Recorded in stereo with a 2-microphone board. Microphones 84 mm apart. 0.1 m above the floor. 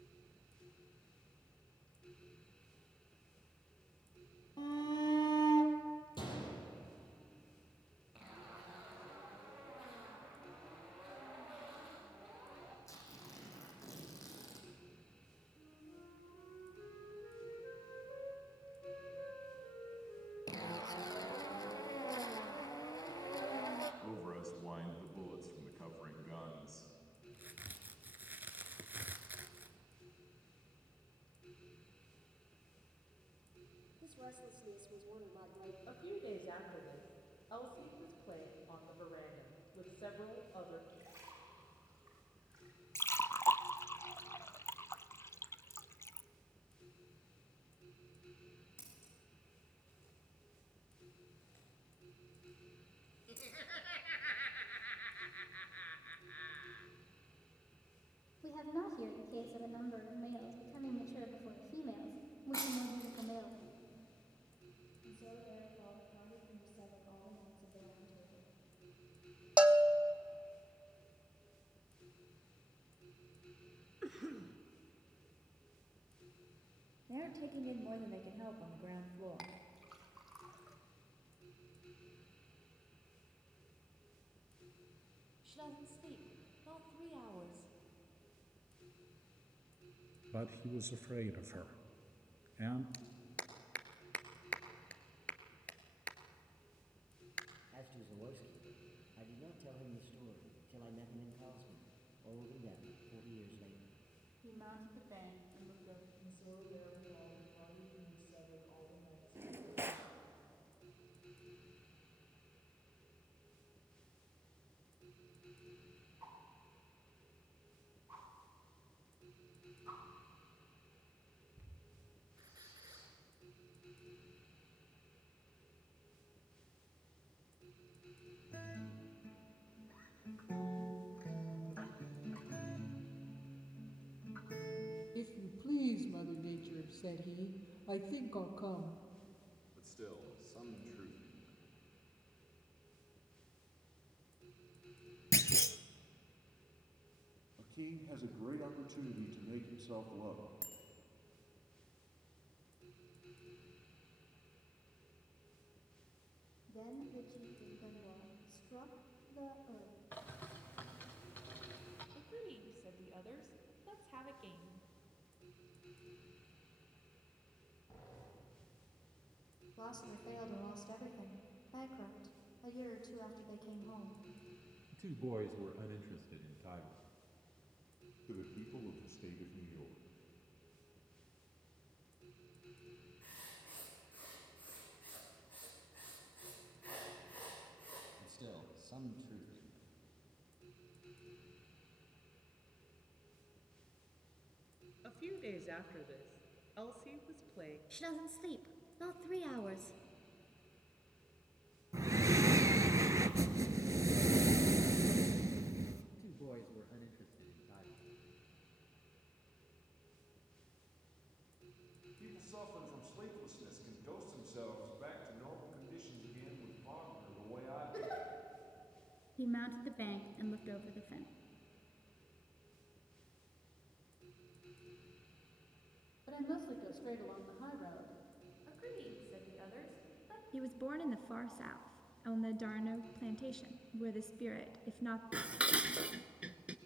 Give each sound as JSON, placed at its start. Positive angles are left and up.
{"t": 4.6, "sound": "a shout", "side_deg": 60, "distance_m": 2.5}
{"t": 6.2, "sound": "a gunshot", "side_deg": 65, "distance_m": 4.0}
{"t": 8.2, "sound": "a zipper", "side_deg": -5, "distance_m": 7.5}
{"t": 12.9, "sound": "tearing paper", "side_deg": 40, "distance_m": 5.5}
{"t": 15.6, "sound": "a flute", "side_deg": 30, "distance_m": 8.0}
{"t": 20.5, "sound": "a zipper", "side_deg": 50, "distance_m": 1.4}
{"t": 24.0, "sound": "a man speaking", "side_deg": 5, "distance_m": 6.0}
{"t": 27.3, "sound": "a crack", "side_deg": -25, "distance_m": 1.3}
{"t": 34.0, "sound": "a woman speaking", "side_deg": -65, "distance_m": 3.0}
{"t": 35.9, "sound": "a woman speaking", "side_deg": 75, "distance_m": 5.0}
{"t": 40.9, "sound": "a splash", "side_deg": -30, "distance_m": 10.0}
{"t": 43.0, "sound": "a splash", "side_deg": 30, "distance_m": 0.6}
{"t": 48.8, "sound": "scissors", "side_deg": 30, "distance_m": 7.0}
{"t": 53.3, "sound": "laughter", "side_deg": 20, "distance_m": 1.5}
{"t": 58.4, "sound": "a woman speaking", "side_deg": 40, "distance_m": 5.0}
{"t": 62.5, "sound": "breaking glass", "side_deg": 40, "distance_m": 4.0}
{"t": 65.0, "sound": "a woman speaking", "side_deg": 60, "distance_m": 4.5}
{"t": 69.6, "sound": "a bell", "side_deg": -15, "distance_m": 1.1}
{"t": 74.0, "sound": "a cough", "side_deg": -5, "distance_m": 1.3}
{"t": 77.1, "sound": "a woman speaking", "side_deg": -40, "distance_m": 2.5}
{"t": 79.4, "sound": "a clink", "side_deg": -5, "distance_m": 2.5}
{"t": 85.4, "sound": "a woman speaking", "side_deg": -5, "distance_m": 3.5}
{"t": 90.3, "sound": "a man speaking", "side_deg": -35, "distance_m": 1.2}
{"t": 92.9, "sound": "a clap", "side_deg": 15, "distance_m": 1.3}
{"t": 97.7, "sound": "a man speaking", "side_deg": -20, "distance_m": 3.0}
{"t": 104.4, "sound": "a woman speaking", "side_deg": -30, "distance_m": 4.5}
{"t": 106.2, "sound": "a woman speaking", "side_deg": 70, "distance_m": 9.0}
{"t": 109.3, "sound": "a drawer", "side_deg": -30, "distance_m": 1.3}
{"t": 116.2, "sound": "a whoosh", "side_deg": -25, "distance_m": 8.5}
{"t": 122.4, "sound": "a squeak", "side_deg": -45, "distance_m": 7.0}
{"t": 128.5, "sound": "a guitar", "side_deg": 15, "distance_m": 3.0}
{"t": 135.2, "sound": "a woman speaking", "side_deg": 50, "distance_m": 2.5}
{"t": 139.8, "sound": "a man speaking", "side_deg": 5, "distance_m": 5.0}
{"t": 145.3, "sound": "a clunk", "side_deg": 40, "distance_m": 0.6}
{"t": 147.6, "sound": "a man speaking", "side_deg": -55, "distance_m": 3.0}
{"t": 150.6, "sound": "a bicycle bell", "side_deg": -15, "distance_m": 2.5}
{"t": 156.7, "sound": "a woman speaking", "side_deg": 60, "distance_m": 4.0}
{"t": 160.1, "sound": "a bird", "side_deg": 20, "distance_m": 3.0}
{"t": 162.2, "sound": "a woman speaking", "side_deg": -5, "distance_m": 3.5}
{"t": 167.9, "sound": "a sliding door", "side_deg": 40, "distance_m": 4.0}
{"t": 169.8, "sound": "a woman speaking", "side_deg": 60, "distance_m": 4.0}
{"t": 174.9, "sound": "a man speaking", "side_deg": -35, "distance_m": 1.7}
{"t": 178.3, "sound": "a man speaking", "side_deg": 35, "distance_m": 3.0}
{"t": 183.2, "sound": "writing", "side_deg": 20, "distance_m": 7.0}
{"t": 188.2, "sound": "a man speaking", "side_deg": -55, "distance_m": 2.5}
{"t": 195.0, "sound": "a woman speaking", "side_deg": 0, "distance_m": 1.9}
{"t": 197.9, "sound": "a woman speaking", "side_deg": 10, "distance_m": 1.3}
{"t": 201.9, "sound": "breathing", "side_deg": -40, "distance_m": 0.9}
{"t": 206.1, "sound": "a man speaking", "side_deg": 40, "distance_m": 1.4}
{"t": 212.2, "sound": "a man speaking", "side_deg": -10, "distance_m": 7.5}
{"t": 217.9, "sound": "a giggle", "side_deg": 15, "distance_m": 5.0}
{"t": 219.4, "sound": "a woman speaking", "side_deg": 25, "distance_m": 1.3}
{"t": 226.3, "sound": "a woman speaking", "side_deg": 60, "distance_m": 4.5}
{"t": 228.7, "sound": "a woman speaking", "side_deg": 5, "distance_m": 8.0}
{"t": 230.5, "sound": "a woman speaking", "side_deg": 5, "distance_m": 1.1}
{"t": 235.3, "sound": "dishes clattering", "side_deg": -15, "distance_m": 0.8}